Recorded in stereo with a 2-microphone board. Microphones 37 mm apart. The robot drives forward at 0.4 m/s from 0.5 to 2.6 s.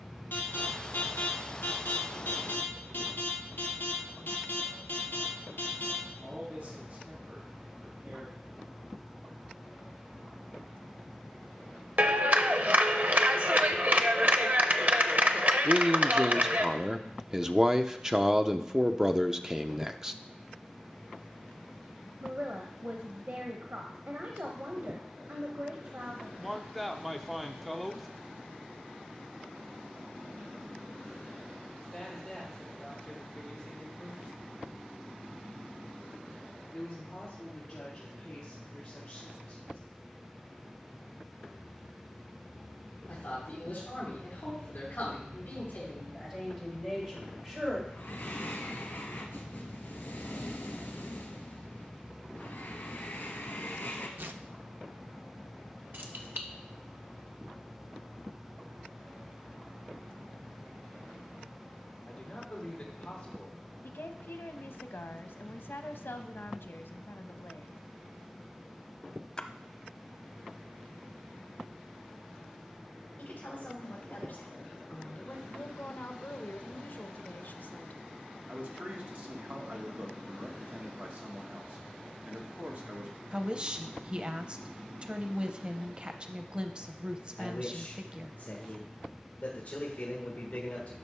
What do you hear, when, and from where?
0.3 s an alarm: 75° left (ahead or behind), 2.5 m; by 6.0 s 70° left (ahead or behind), 2.5 m
6.2 s a man speaking: 65° right (ahead or behind), 2.5 m
12.0 s a clap: 50° right (ahead or behind), 0.6 m
15.7 s a man speaking: 15° right (ahead or behind), 0.5 m
22.2 s a woman speaking: 60° right (ahead or behind), 0.9 m
26.4 s a man speaking: 5° right (ahead or behind), 0.8 m
31.8 s a man speaking: 5° left (ahead or behind), 5.5 m
36.7 s a woman speaking: 15° left (ahead or behind), 3 m
43.1 s a man speaking: 55° left (ahead or behind), 3.5 m
46.1 s a woman speaking: 10° right (ahead or behind), 4 m
47.9 s breathing: 65° left (ahead or behind), 1.8 m
54.2 s tearing paper: 65° right (ahead or behind), 0.6 m
55.9 s keys jangling: 60° right (ahead or behind), 1.1 m
62.1 s a man speaking: 30° left (ahead or behind), 3 m
63.8 s a woman speaking: 85° left, 0.8 m
69.4 s a splash: 25° left (ahead or behind), 0.6 m
73.2 s a woman speaking: 40° left (ahead or behind), 4 m
75.5 s a woman speaking: 60° left (ahead or behind), 0.8 m
78.5 s a man speaking: 50° right (ahead or behind), 1.5 m
83.3 s a woman speaking: 25° right (ahead or behind), 0.6 m
87.4 s a man speaking: 40° left (ahead or behind), 1.4 m